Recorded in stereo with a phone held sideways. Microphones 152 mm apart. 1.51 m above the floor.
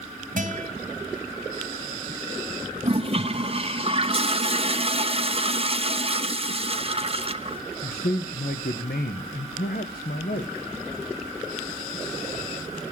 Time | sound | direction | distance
0.4 | a guitar | 60° right (ahead or behind) | 2 m
2.8 | a toilet flushing | 40° right (ahead or behind) | 0.9 m
7.8 | a man speaking | 85° left | 1.2 m